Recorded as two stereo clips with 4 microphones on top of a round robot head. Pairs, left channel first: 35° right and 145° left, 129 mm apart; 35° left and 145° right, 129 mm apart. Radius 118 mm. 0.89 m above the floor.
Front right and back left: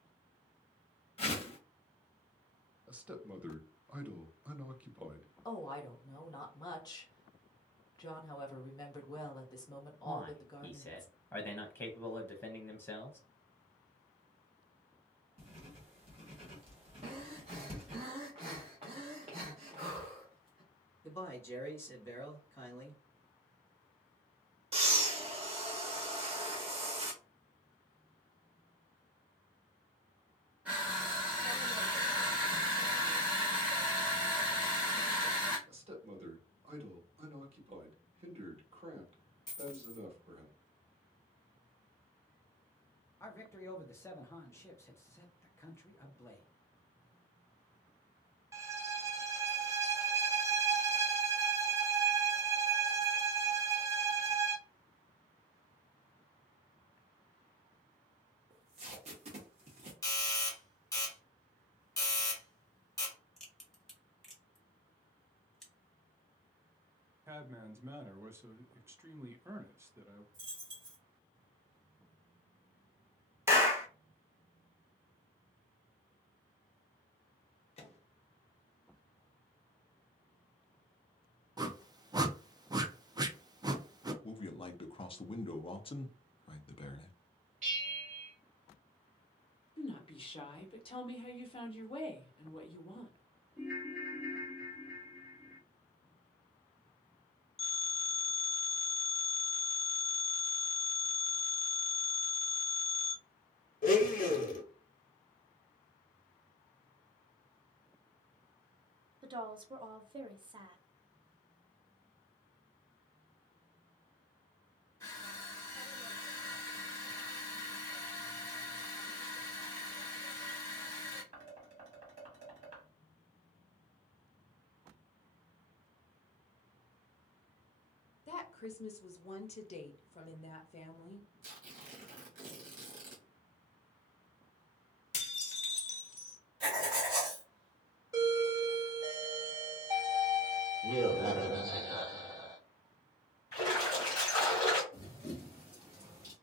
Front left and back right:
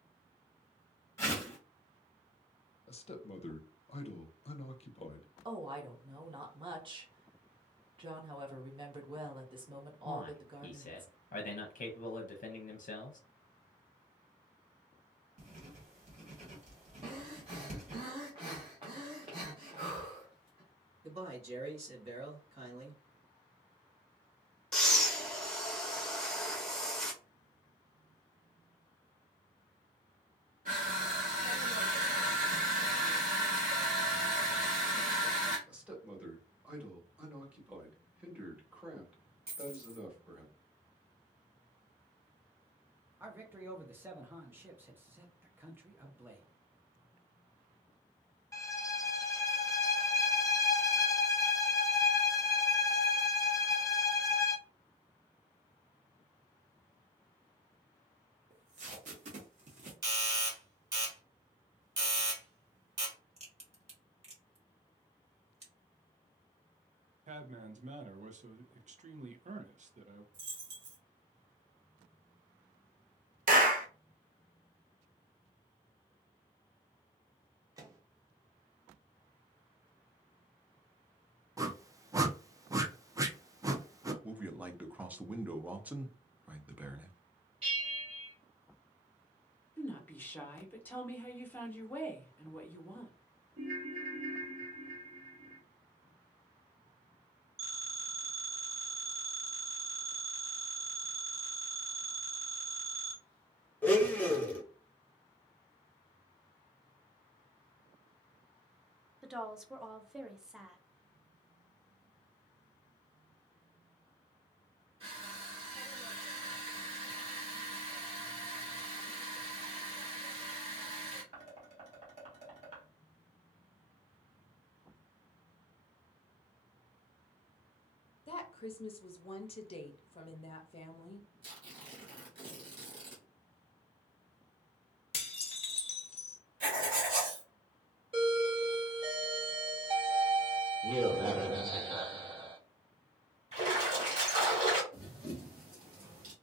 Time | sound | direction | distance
1.2 | a whoosh | 25° right | 1.3 m
2.9 | a man speaking | 65° left | 0.7 m
5.5 | a woman speaking | 95° right | 1.1 m
10.1 | a man speaking | 35° left | 0.6 m
15.4 | writing | 170° right | 1.5 m
17.0 | breathing | 175° left | 0.5 m
21.0 | a man speaking | 105° right | 1.5 m
24.7 | breathing | 120° left | 1.1 m
30.6 | crushing | 140° right | 0.8 m
35.7 | a man speaking | 140° left | 1.2 m
39.5 | a dropped coin | 95° right | 1.3 m
43.2 | a man speaking | 85° right | 0.8 m
48.5 | a violin | 90° left | 0.7 m
58.5 | tape being pulled | 175° right | 0.6 m
60.0 | a doorbell | 95° right | 1.8 m
63.4 | a crack | 125° right | 1.4 m
67.3 | a man speaking | 150° right | 0.7 m
70.3 | a dropped coin | 160° right | 1.0 m
73.5 | a clap | 145° right | 0.8 m
77.8 | a microwave | 80° right | 0.7 m
81.6 | a whoosh | 175° left | 0.6 m
84.2 | a man speaking | 65° right | 0.6 m
87.6 | a bell | 175° left | 0.8 m
89.8 | a woman speaking | 30° right | 1.0 m
93.6 | a ringtone | 130° right | 0.9 m
97.6 | a phone ringing | 75° right | 1.2 m
103.8 | a blender | 40° right | 0.7 m
109.2 | a woman speaking | 135° left | 0.8 m
115.0 | crushing | 105° right | 1.6 m
121.3 | dishes clattering | straight behind | 1.4 m
128.3 | a woman speaking | 5° right | 0.7 m
131.4 | tearing paper | 165° left | 1.2 m
135.1 | dishes clattering | 5° right | 0.6 m
136.6 | writing | 165° right | 1.4 m
138.1 | a doorbell | 165° right | 1.2 m
143.5 | a splash | 105° right | 1.5 m
144.9 | running footsteps | 70° right | 0.9 m